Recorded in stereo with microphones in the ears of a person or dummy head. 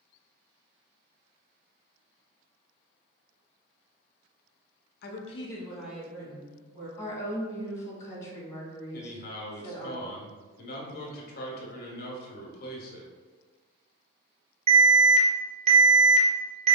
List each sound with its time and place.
5.0 s a woman speaking: 60° left (ahead or behind), 0.5 m; by 6.9 s 30° right (ahead or behind), 1.3 m
7.0 s a woman speaking: 15° left (ahead or behind), 1.4 m
8.9 s a man speaking: 60° left (ahead or behind), 1.3 m
14.7 s an alarm: 45° right (ahead or behind), 1.1 m